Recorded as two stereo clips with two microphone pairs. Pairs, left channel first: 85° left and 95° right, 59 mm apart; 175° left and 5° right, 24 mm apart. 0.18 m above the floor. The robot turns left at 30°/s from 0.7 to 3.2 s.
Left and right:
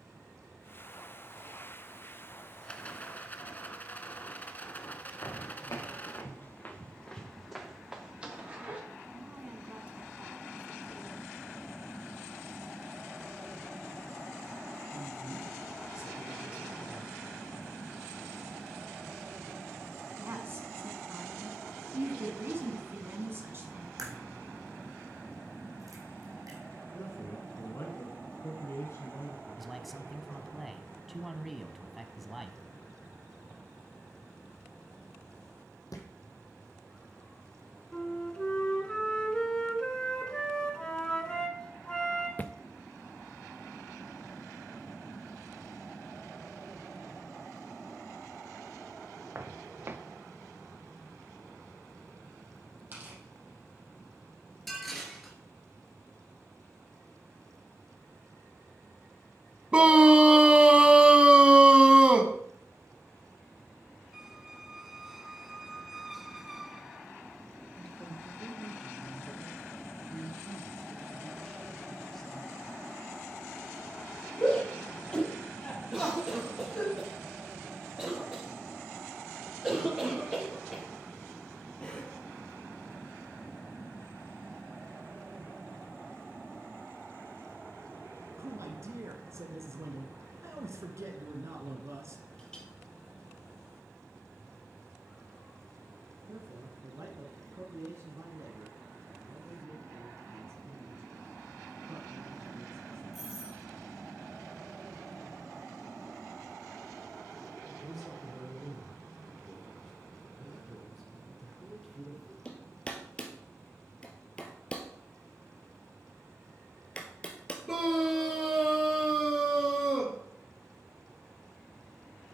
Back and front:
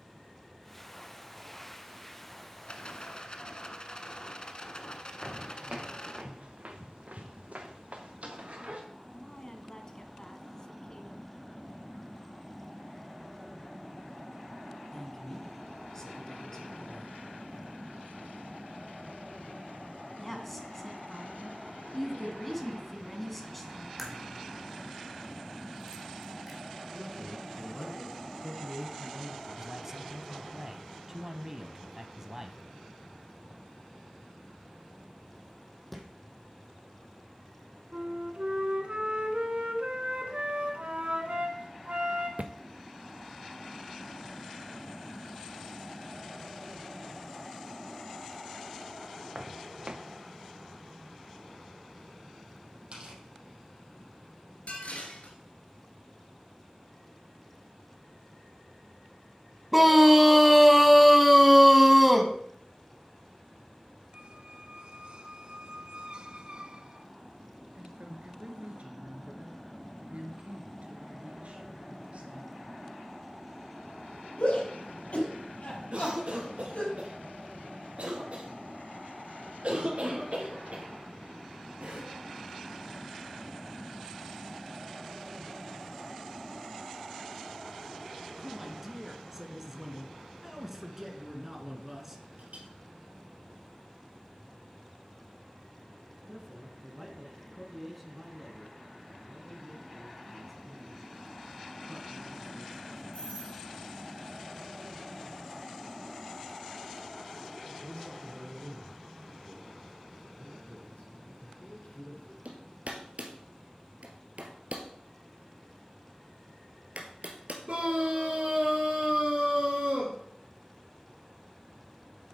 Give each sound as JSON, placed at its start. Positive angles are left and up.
{"t": 2.6, "sound": "a rattle", "azimuth_deg": 150, "distance_m": 0.9}
{"t": 5.2, "sound": "footsteps", "azimuth_deg": 60, "distance_m": 3.0}
{"t": 9.1, "sound": "a woman speaking", "azimuth_deg": -150, "distance_m": 1.5}
{"t": 14.9, "sound": "a woman speaking", "azimuth_deg": 110, "distance_m": 2.5}
{"t": 20.2, "sound": "a woman speaking", "azimuth_deg": -100, "distance_m": 1.8}
{"t": 24.0, "sound": "a crack", "azimuth_deg": -85, "distance_m": 3.0}
{"t": 26.9, "sound": "a man speaking", "azimuth_deg": 65, "distance_m": 2.5}
{"t": 29.5, "sound": "a man speaking", "azimuth_deg": 0, "distance_m": 1.0}
{"t": 35.9, "sound": "a thud", "azimuth_deg": 90, "distance_m": 1.8}
{"t": 37.9, "sound": "a flute", "azimuth_deg": 10, "distance_m": 1.4}
{"t": 42.4, "sound": "a thud", "azimuth_deg": 25, "distance_m": 0.7}
{"t": 49.4, "sound": "footsteps", "azimuth_deg": -45, "distance_m": 0.9}
{"t": 52.9, "sound": "tearing paper", "azimuth_deg": -40, "distance_m": 4.5}
{"t": 54.7, "sound": "dishes clattering", "azimuth_deg": 170, "distance_m": 2.5}
{"t": 59.7, "sound": "a scream", "azimuth_deg": -75, "distance_m": 1.1}
{"t": 64.1, "sound": "a squeak", "azimuth_deg": -10, "distance_m": 0.8}
{"t": 67.8, "sound": "a woman speaking", "azimuth_deg": 0, "distance_m": 2.5}
{"t": 74.4, "sound": "a shout", "azimuth_deg": 155, "distance_m": 6.0}
{"t": 75.9, "sound": "a cough", "azimuth_deg": -25, "distance_m": 3.0}
{"t": 81.8, "sound": "a cough", "azimuth_deg": 10, "distance_m": 3.5}
{"t": 88.4, "sound": "a man speaking", "azimuth_deg": -80, "distance_m": 2.0}
{"t": 92.4, "sound": "a clink", "azimuth_deg": 5, "distance_m": 3.0}
{"t": 96.3, "sound": "a man speaking", "azimuth_deg": -95, "distance_m": 2.0}
{"t": 103.1, "sound": "a doorbell", "azimuth_deg": 180, "distance_m": 3.5}
{"t": 107.7, "sound": "a man speaking", "azimuth_deg": 175, "distance_m": 5.0}
{"t": 112.5, "sound": "hammering", "azimuth_deg": 15, "distance_m": 1.8}
{"t": 117.7, "sound": "a scream", "azimuth_deg": -15, "distance_m": 3.0}